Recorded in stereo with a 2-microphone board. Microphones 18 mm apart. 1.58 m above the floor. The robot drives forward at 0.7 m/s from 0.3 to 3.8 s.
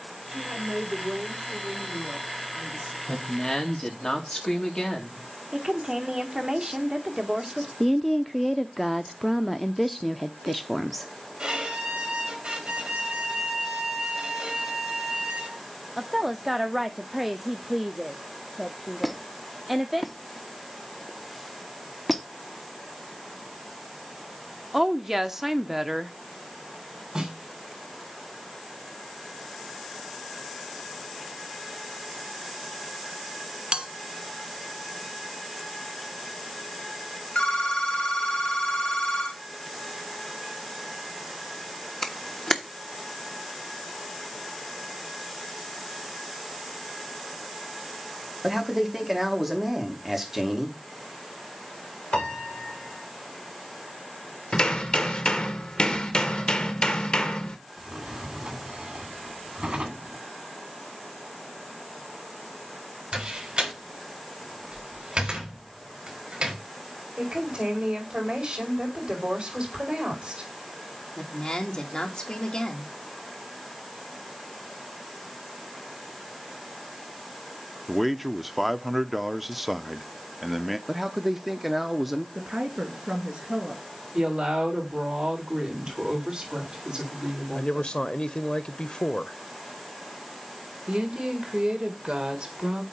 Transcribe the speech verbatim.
But Nan did not scream again. It contained the information that the divorce was... The Indian creative gods Brahma and Vishnu had fish forms. A fella's got a right to pray as he pleases, said Peter. And if it... Oh, yes, I'm better. But how could they think an owl was a man? Asked Janie. It contained the information that the divorce was pronounced. But Nan did not scream again. The wager was five hundred dollars a side, and the man... But how could they think an owl was a... The piper from his pillow. He allowed a broad grin to overspread his agreeable... I never saw anything like it before. The Indian creative gods Brahma...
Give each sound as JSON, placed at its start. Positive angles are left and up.
{"t": 0.3, "sound": "a woman speaking", "side_deg": -70, "distance_m": 4.5}
{"t": 3.1, "sound": "a woman speaking", "side_deg": 40, "distance_m": 1.8}
{"t": 5.5, "sound": "a woman speaking", "side_deg": -30, "distance_m": 1.4}
{"t": 7.8, "sound": "a woman speaking", "side_deg": 0, "distance_m": 0.5}
{"t": 11.4, "sound": "a violin", "side_deg": -60, "distance_m": 2.5}
{"t": 16.0, "sound": "a woman speaking", "side_deg": -10, "distance_m": 0.5}
{"t": 19.0, "sound": "a squeak", "side_deg": 5, "distance_m": 0.8}
{"t": 24.7, "sound": "a woman speaking", "side_deg": -20, "distance_m": 0.8}
{"t": 27.1, "sound": "a snare drum", "side_deg": -35, "distance_m": 4.5}
{"t": 33.7, "sound": "a bell", "side_deg": -65, "distance_m": 0.8}
{"t": 37.4, "sound": "a phone ringing", "side_deg": 70, "distance_m": 1.3}
{"t": 42.0, "sound": "a camera shutter", "side_deg": 20, "distance_m": 1.2}
{"t": 48.4, "sound": "a man speaking", "side_deg": -10, "distance_m": 2.0}
{"t": 52.1, "sound": "a piano", "side_deg": 65, "distance_m": 2.5}
{"t": 54.5, "sound": "hammering", "side_deg": 50, "distance_m": 0.8}
{"t": 57.8, "sound": "a drawer", "side_deg": -65, "distance_m": 2.5}
{"t": 63.1, "sound": "a door slam", "side_deg": -55, "distance_m": 3.5}
{"t": 67.2, "sound": "a woman speaking", "side_deg": -50, "distance_m": 5.0}
{"t": 71.2, "sound": "a woman speaking", "side_deg": 50, "distance_m": 2.0}
{"t": 77.9, "sound": "a man speaking", "side_deg": -10, "distance_m": 0.5}
{"t": 80.9, "sound": "a man speaking", "side_deg": -10, "distance_m": 0.8}
{"t": 82.3, "sound": "a woman speaking", "side_deg": -75, "distance_m": 1.9}
{"t": 84.1, "sound": "a woman speaking", "side_deg": -45, "distance_m": 4.0}
{"t": 87.5, "sound": "a man speaking", "side_deg": 55, "distance_m": 0.6}
{"t": 90.9, "sound": "a woman speaking", "side_deg": -55, "distance_m": 1.8}